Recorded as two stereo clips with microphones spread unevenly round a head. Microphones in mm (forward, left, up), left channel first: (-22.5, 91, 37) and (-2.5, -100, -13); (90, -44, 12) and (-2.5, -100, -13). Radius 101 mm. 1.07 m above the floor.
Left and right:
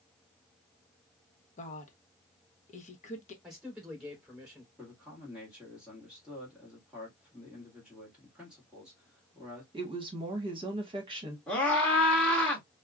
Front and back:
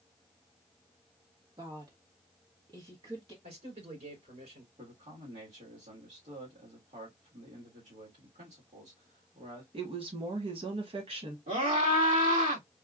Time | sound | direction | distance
1.6 | a woman speaking | 155° left | 1.0 m
3.4 | a man speaking | 170° right | 3 m
4.8 | a man speaking | 165° right | 1.8 m
9.7 | a woman speaking | 140° right | 1.5 m
11.5 | a scream | straight behind | 1.7 m